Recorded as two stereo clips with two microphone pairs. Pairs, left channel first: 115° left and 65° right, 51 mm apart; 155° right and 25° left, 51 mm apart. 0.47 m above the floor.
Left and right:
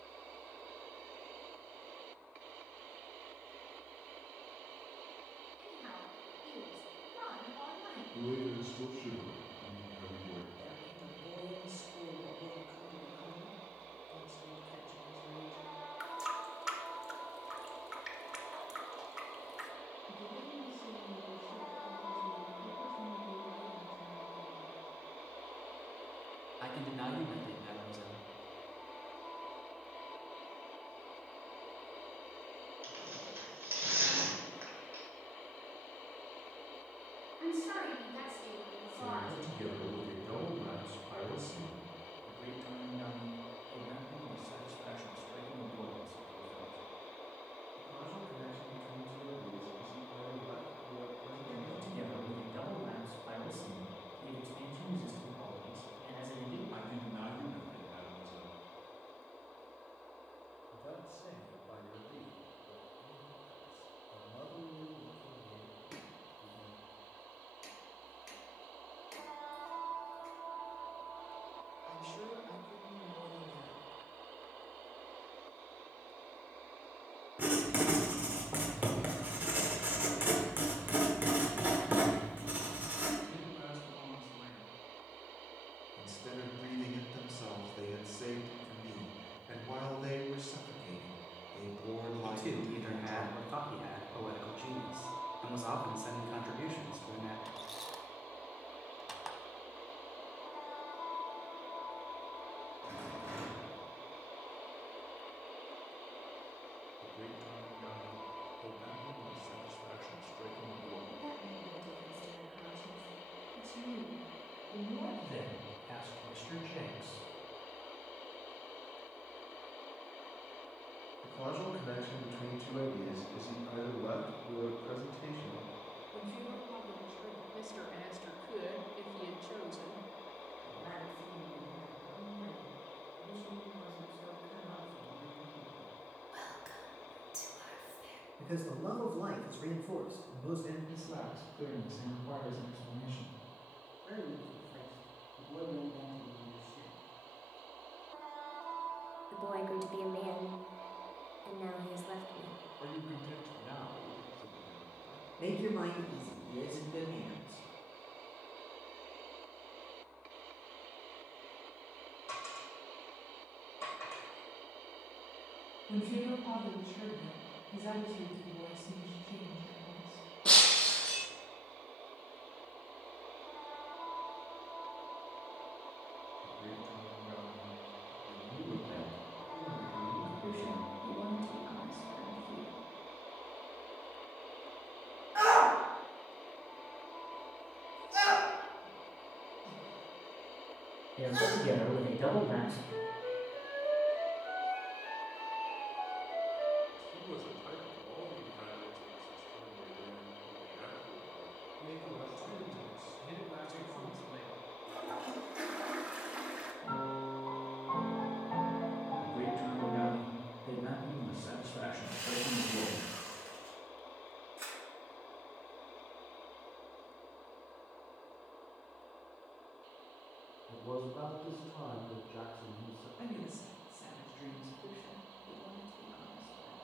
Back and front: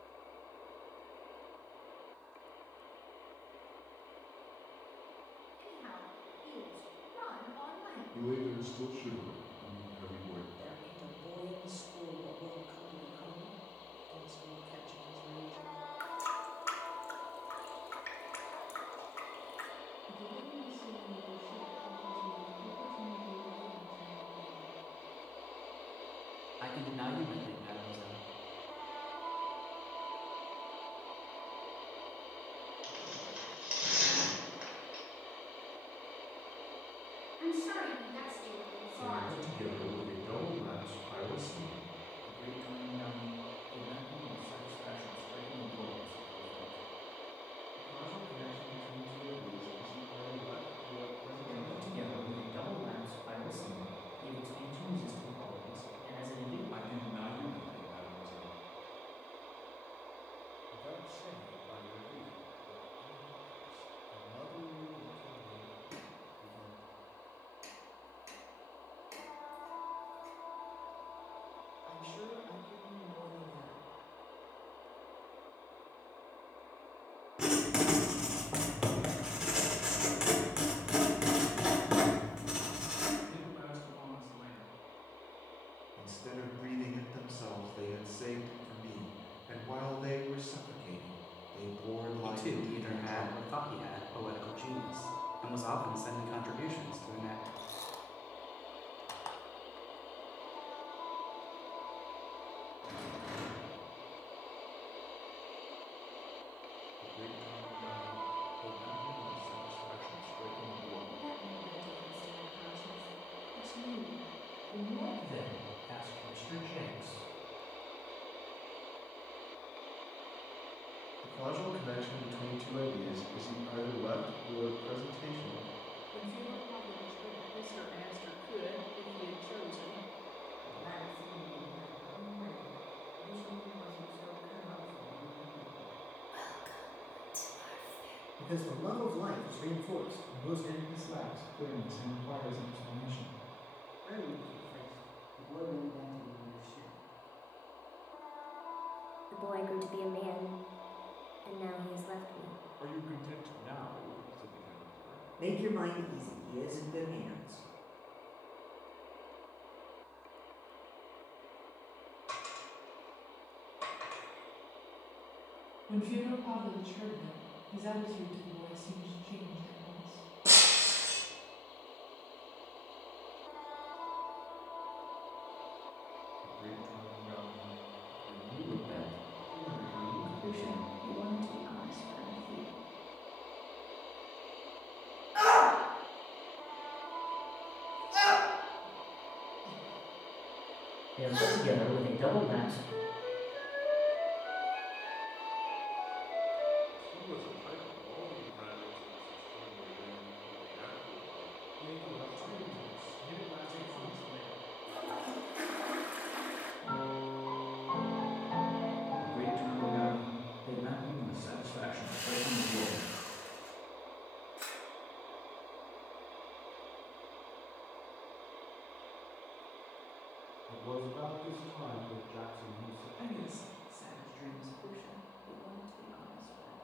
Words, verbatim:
Later is still shivering and heavy weight. There ain't a boy in school that won't come to home until you catch him through. I can deny you nothing, mademoiselle. I'm sorry, but that's it. So I put together with a double match piracy. A great coming down a random with satisfaction striking the bullets. The causal connection between two of these is equally what what was put together with a double match piracy gave its ancient resistant qualities, and as an individual, I can deny you nothing, mademoiselle. Without saying by your leave, another little I'm sure I could be more than that. Instead of breathing it themselves, they had saved it for me, and while they were suffocating, they bored like he too either had or thought he had poetical genius, and was often sending contributions to enact. What then? Asked Mister Jenks. The causal connection between two ideas is either left or presentational. When Felix published that Mister Astor could, if he had chosen, that feeling that unreal, usually wasn't so cut off from other people. Welcome to our family. Because the love of life is reinforced, and most enemies lacks clearness and requires an explanation. Early the boy went down to the ship. The boy grew to be a man, and now he has left me. Are you content now? Make your mind easy. He is in good hands. When Fyodor Pavlovich heard him, his attitude to the boy seemed to change at once. They are put together with a double match. He was a type of all the Italians in the Mid-Atlantic Fleet later. A great turn out, they met me with satisfaction straight on the floor. It was about this time that Jackson himself. I knew the savage dreams of fiction. He wanted to be honest.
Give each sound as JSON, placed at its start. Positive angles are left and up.
{"t": 5.6, "sound": "a woman speaking", "azimuth_deg": -135, "distance_m": 1.3}
{"t": 8.1, "sound": "a man speaking", "azimuth_deg": 0, "distance_m": 3.5}
{"t": 10.6, "sound": "a woman speaking", "azimuth_deg": -60, "distance_m": 1.8}
{"t": 16.0, "sound": "a running tap", "azimuth_deg": -145, "distance_m": 0.8}
{"t": 20.1, "sound": "a woman speaking", "azimuth_deg": 10, "distance_m": 2.0}
{"t": 26.6, "sound": "a man speaking", "azimuth_deg": 30, "distance_m": 1.1}
{"t": 32.8, "sound": "tearing paper", "azimuth_deg": -40, "distance_m": 1.6}
{"t": 37.4, "sound": "a woman speaking", "azimuth_deg": -45, "distance_m": 3.0}
{"t": 39.0, "sound": "a man speaking", "azimuth_deg": -45, "distance_m": 3.0}
{"t": 42.2, "sound": "a man speaking", "azimuth_deg": -145, "distance_m": 1.7}
{"t": 47.8, "sound": "a man speaking", "azimuth_deg": -85, "distance_m": 2.0}
{"t": 51.5, "sound": "a man speaking", "azimuth_deg": -25, "distance_m": 3.0}
{"t": 56.7, "sound": "a man speaking", "azimuth_deg": -40, "distance_m": 2.5}
{"t": 60.7, "sound": "a man speaking", "azimuth_deg": 110, "distance_m": 1.9}
{"t": 65.9, "sound": "chopping", "azimuth_deg": 15, "distance_m": 1.9}
{"t": 71.9, "sound": "a woman speaking", "azimuth_deg": -165, "distance_m": 1.0}
{"t": 77.4, "sound": "writing", "azimuth_deg": -40, "distance_m": 1.0}
{"t": 83.2, "sound": "a man speaking", "azimuth_deg": -20, "distance_m": 3.0}
{"t": 86.0, "sound": "a man speaking", "azimuth_deg": -145, "distance_m": 1.3}
{"t": 92.2, "sound": "a man speaking", "azimuth_deg": -105, "distance_m": 1.1}
{"t": 97.5, "sound": "a squeak", "azimuth_deg": -155, "distance_m": 0.7}
{"t": 102.8, "sound": "a rattle", "azimuth_deg": -55, "distance_m": 2.5}
{"t": 107.0, "sound": "a man speaking", "azimuth_deg": -140, "distance_m": 1.0}
{"t": 111.1, "sound": "a woman speaking", "azimuth_deg": -50, "distance_m": 2.5}
{"t": 114.7, "sound": "a man speaking", "azimuth_deg": -170, "distance_m": 2.5}
{"t": 121.2, "sound": "a man speaking", "azimuth_deg": 115, "distance_m": 2.0}
{"t": 126.1, "sound": "a woman speaking", "azimuth_deg": -110, "distance_m": 0.8}
{"t": 127.5, "sound": "a woman speaking", "azimuth_deg": -140, "distance_m": 0.8}
{"t": 130.6, "sound": "a woman speaking", "azimuth_deg": 165, "distance_m": 3.0}
{"t": 136.3, "sound": "whispering", "azimuth_deg": -135, "distance_m": 0.8}
{"t": 138.4, "sound": "a man speaking", "azimuth_deg": -20, "distance_m": 1.9}
{"t": 140.9, "sound": "a man speaking", "azimuth_deg": 180, "distance_m": 2.5}
{"t": 144.0, "sound": "a man speaking", "azimuth_deg": -45, "distance_m": 2.5}
{"t": 149.3, "sound": "a woman speaking", "azimuth_deg": -165, "distance_m": 0.8}
{"t": 152.8, "sound": "a man speaking", "azimuth_deg": 70, "distance_m": 0.9}
{"t": 155.4, "sound": "a woman speaking", "azimuth_deg": 65, "distance_m": 1.1}
{"t": 162.3, "sound": "a dropped coin", "azimuth_deg": 150, "distance_m": 3.0}
{"t": 165.9, "sound": "a woman speaking", "azimuth_deg": 105, "distance_m": 2.0}
{"t": 170.4, "sound": "breaking glass", "azimuth_deg": 45, "distance_m": 0.9}
{"t": 176.4, "sound": "a man speaking", "azimuth_deg": -45, "distance_m": 3.0}
{"t": 178.2, "sound": "a man speaking", "azimuth_deg": -60, "distance_m": 1.8}
{"t": 180.4, "sound": "a woman speaking", "azimuth_deg": -45, "distance_m": 2.0}
{"t": 185.3, "sound": "a shout", "azimuth_deg": -30, "distance_m": 2.5}
{"t": 191.2, "sound": "a man speaking", "azimuth_deg": 135, "distance_m": 3.0}
{"t": 192.9, "sound": "a flute", "azimuth_deg": -35, "distance_m": 3.5}
{"t": 196.9, "sound": "a man speaking", "azimuth_deg": 35, "distance_m": 1.1}
{"t": 201.8, "sound": "a man speaking", "azimuth_deg": -150, "distance_m": 2.0}
{"t": 203.2, "sound": "a man speaking", "azimuth_deg": 15, "distance_m": 2.5}
{"t": 204.9, "sound": "a toilet flushing", "azimuth_deg": -10, "distance_m": 0.6}
{"t": 206.8, "sound": "a piano", "azimuth_deg": 155, "distance_m": 1.1}
{"t": 209.2, "sound": "a man speaking", "azimuth_deg": 150, "distance_m": 3.0}
{"t": 212.0, "sound": "sawing", "azimuth_deg": 170, "distance_m": 2.0}
{"t": 214.6, "sound": "a camera shutter", "azimuth_deg": -30, "distance_m": 3.0}
{"t": 220.7, "sound": "a man speaking", "azimuth_deg": 60, "distance_m": 2.0}
{"t": 223.2, "sound": "a woman speaking", "azimuth_deg": 125, "distance_m": 2.0}
{"t": 224.8, "sound": "a woman speaking", "azimuth_deg": -110, "distance_m": 1.6}